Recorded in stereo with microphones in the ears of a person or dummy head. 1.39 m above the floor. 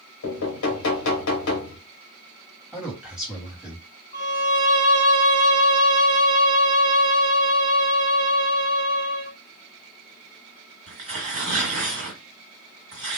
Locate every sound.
0.2 s knocking: 75° left (ahead or behind), 0.9 m
2.7 s a man speaking: centre (ahead or behind), 1.2 m
4.1 s a violin: 35° left (ahead or behind), 1.2 m
10.9 s tearing paper: 35° right (ahead or behind), 1.6 m